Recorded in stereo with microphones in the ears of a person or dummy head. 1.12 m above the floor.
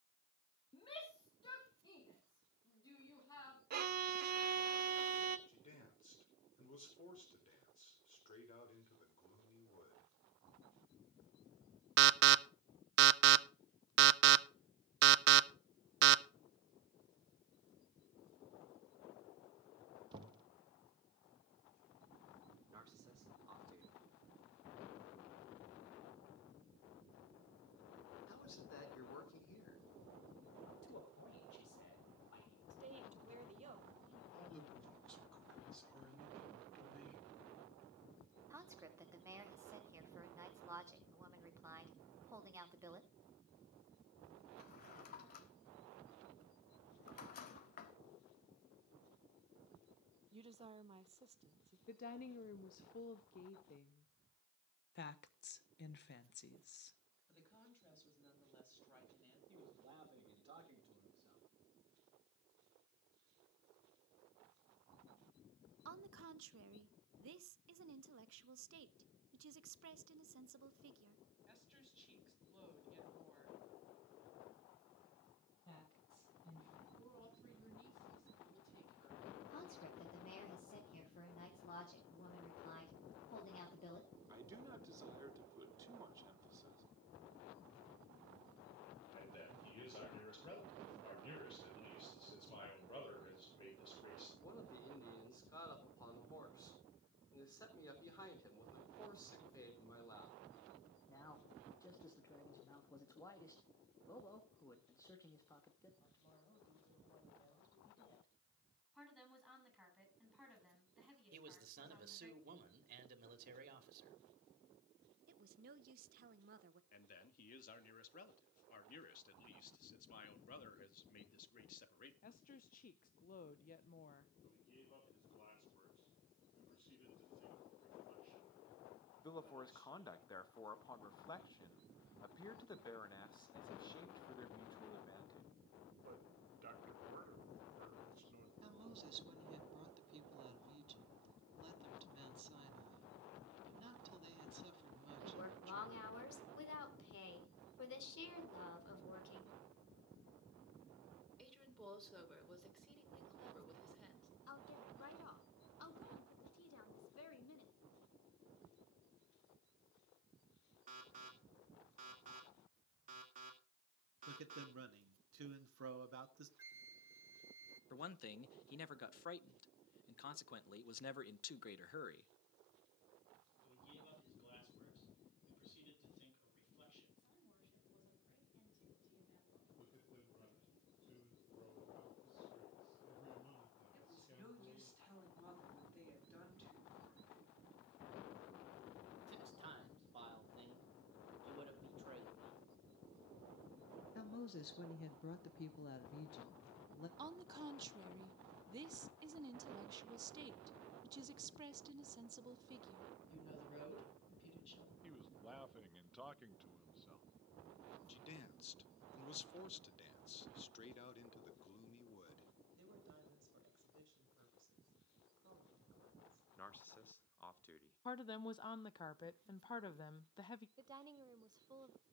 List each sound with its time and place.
0.7 s a shout: 30° left (ahead or behind), 1.3 m; by 3.6 s 25° left (ahead or behind), 3 m
3.7 s a violin: 45° right (ahead or behind), 0.9 m
5.5 s a man speaking: 40° left (ahead or behind), 4.5 m
12.0 s an alarm: 65° right (ahead or behind), 0.7 m
20.1 s knocking: 25° right (ahead or behind), 1.2 m
22.7 s a man speaking: 25° right (ahead or behind), 1.4 m
28.3 s a man speaking: 70° left (ahead or behind), 3 m
30.7 s a man speaking: 65° left (ahead or behind), 4 m
32.7 s a woman speaking: 35° right (ahead or behind), 1.9 m
34.3 s a man speaking: 5° left (ahead or behind), 6 m
38.5 s a woman speaking: 15° right (ahead or behind), 1.7 m
44.6 s a drawer: 50° left (ahead or behind), 1.2 m
50.3 s a woman speaking: 30° right (ahead or behind), 0.7 m
51.9 s a woman speaking: 45° left (ahead or behind), 0.8 m
55.0 s a woman speaking: 50° left (ahead or behind), 1.0 m
57.3 s a woman speaking: 10° left (ahead or behind), 7 m
59.5 s a man speaking: 25° right (ahead or behind), 3 m
65.8 s a woman speaking: 70° right (ahead or behind), 0.8 m
71.5 s a woman speaking: 5° right (ahead or behind), 7 m
75.7 s a woman speaking: 25° left (ahead or behind), 5.5 m
77.0 s a woman speaking: 20° left (ahead or behind), 8.5 m
79.5 s a woman speaking: 45° left (ahead or behind), 2 m
84.3 s a man speaking: 20° right (ahead or behind), 2.5 m
89.1 s a man speaking: 25° left (ahead or behind), 4.5 m
94.4 s a man speaking: 20° left (ahead or behind), 3.5 m
101.1 s a man speaking: 20° left (ahead or behind), 1.4 m
106.0 s a woman speaking: 25° left (ahead or behind), 7 m
108.9 s a woman speaking: centre (ahead or behind), 8.5 m
111.3 s a man speaking: 50° right (ahead or behind), 2 m
115.3 s a woman speaking: 45° right (ahead or behind), 0.7 m
116.9 s a man speaking: 45° left (ahead or behind), 2 m
122.2 s a woman speaking: 45° left (ahead or behind), 0.5 m
124.4 s a man speaking: 40° left (ahead or behind), 3.5 m
129.2 s a man speaking: 25° left (ahead or behind), 1.1 m
136.0 s a man speaking: 45° right (ahead or behind), 3 m
138.6 s a woman speaking: 35° right (ahead or behind), 3 m
145.2 s a woman speaking: 65° left (ahead or behind), 3 m
151.4 s a woman speaking: centre (ahead or behind), 3.5 m
154.5 s a woman speaking: 75° left (ahead or behind), 1.9 m
160.9 s an alarm: 35° right (ahead or behind), 2.5 m
164.3 s a man speaking: 75° right (ahead or behind), 1.2 m
166.6 s a flute: 15° right (ahead or behind), 0.7 m
167.9 s a man speaking: 40° left (ahead or behind), 0.7 m
173.6 s a man speaking: 35° left (ahead or behind), 9 m
177.2 s a woman speaking: 25° left (ahead or behind), 9.5 m
179.8 s a man speaking: 25° left (ahead or behind), 4 m
183.9 s a woman speaking: 10° left (ahead or behind), 9.5 m
189.3 s a man speaking: 30° right (ahead or behind), 2 m
194.2 s a woman speaking: 45° left (ahead or behind), 0.7 m
197.2 s a woman speaking: 25° right (ahead or behind), 0.6 m
203.3 s a woman speaking: 35° left (ahead or behind), 7 m
205.0 s a man speaking: centre (ahead or behind), 0.5 m
208.1 s a man speaking: 30° left (ahead or behind), 0.6 m
212.8 s a woman speaking: 60° right (ahead or behind), 2.5 m
216.6 s a man speaking: 10° left (ahead or behind), 0.9 m
218.1 s a woman speaking: 25° left (ahead or behind), 0.6 m
220.8 s a woman speaking: 20° right (ahead or behind), 0.5 m